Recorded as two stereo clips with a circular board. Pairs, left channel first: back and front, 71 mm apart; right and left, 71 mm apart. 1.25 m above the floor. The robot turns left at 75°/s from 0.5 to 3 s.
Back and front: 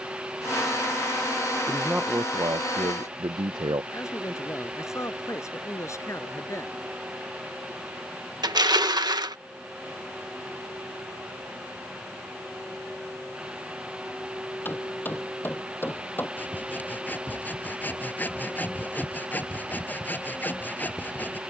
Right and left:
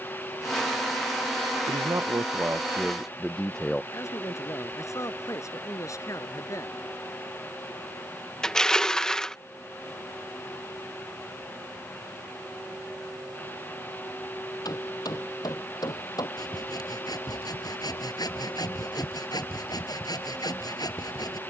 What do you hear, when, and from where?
1.7 s a man speaking: 90° left; by 3.8 s 10° right
3.9 s a man speaking: 135° right
8.4 s crushing: 10° right
14.7 s hammering: 120° right
16.4 s sawing: 115° right